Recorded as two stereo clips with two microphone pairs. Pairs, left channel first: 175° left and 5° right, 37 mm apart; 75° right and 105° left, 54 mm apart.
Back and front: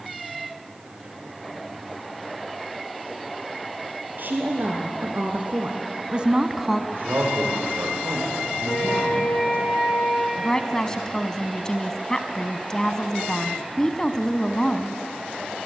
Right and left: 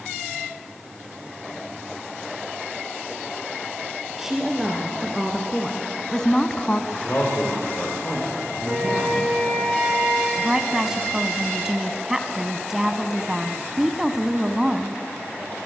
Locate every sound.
4.2 s a woman speaking: 25° left, 3.5 m; by 6.8 s 110° right, 1.2 m
6.9 s a man speaking: 20° right, 7 m
8.7 s a flute: 160° left, 6 m
10.4 s a woman speaking: 160° left, 1.0 m